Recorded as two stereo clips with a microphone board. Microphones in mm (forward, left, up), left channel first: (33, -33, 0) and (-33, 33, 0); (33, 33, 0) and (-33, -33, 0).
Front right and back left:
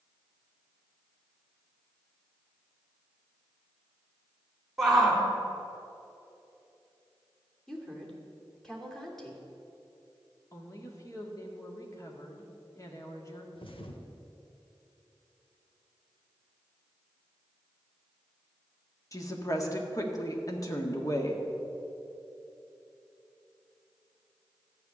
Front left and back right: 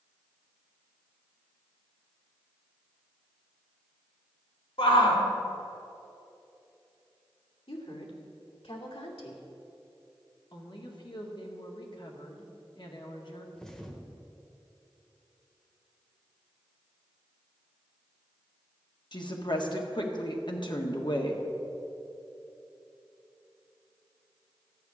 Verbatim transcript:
You heard Cavalcanti. Only a few of them were recovered at our journey. She suppressed it quickly and turned away.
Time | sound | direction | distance
4.8 | a shout | 45° left | 3 m
7.7 | a woman speaking | 40° left | 2.5 m
10.5 | a woman speaking | 10° left | 2.0 m
13.6 | a thud | 40° right | 1.3 m
19.1 | a woman speaking | 10° left | 1.6 m